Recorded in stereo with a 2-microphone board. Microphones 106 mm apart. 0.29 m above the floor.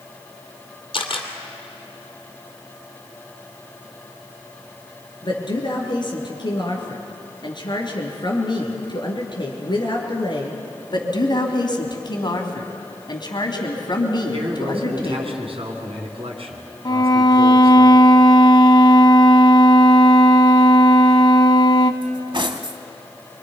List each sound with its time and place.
0.9 s a camera shutter: 60° left (ahead or behind), 2.5 m
5.2 s a woman speaking: 45° left (ahead or behind), 4 m
10.9 s a woman speaking: 45° left (ahead or behind), 2.5 m
14.3 s a man speaking: 65° right (ahead or behind), 3 m
16.9 s a violin: 45° left (ahead or behind), 0.8 m
22.0 s cutlery clinking: 50° right (ahead or behind), 1.1 m